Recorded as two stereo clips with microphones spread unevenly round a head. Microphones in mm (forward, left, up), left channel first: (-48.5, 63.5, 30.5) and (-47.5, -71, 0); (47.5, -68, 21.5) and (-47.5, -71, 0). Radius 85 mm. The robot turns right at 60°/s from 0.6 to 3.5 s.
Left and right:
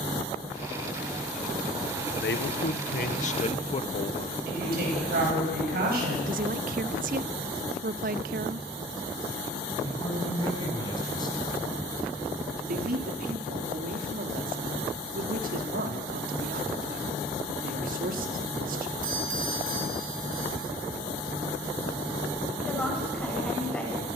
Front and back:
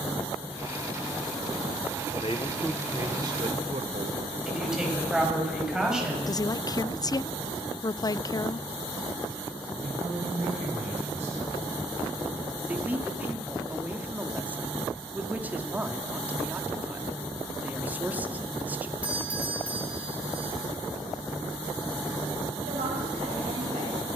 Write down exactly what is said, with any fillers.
But able to obtain a steady foothold. If you take the proper precautions. Does he like carrots yet? Replied Carol. They lead the pupil away from the lesson with which his mind ought to be occupied. They are sources of mischief. The box is cut at any way.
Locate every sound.
2.1 s a man speaking: 55° left, 1.1 m; by 4.3 s 140° left, 1.1 m
4.5 s a woman speaking: 95° right, 10 m
6.3 s a woman speaking: 50° right, 0.5 m
9.8 s a man speaking: 145° left, 10 m
12.7 s a man speaking: 105° right, 2.5 m
19.0 s a doorbell: 105° right, 7.5 m
22.7 s a woman speaking: 170° left, 8.5 m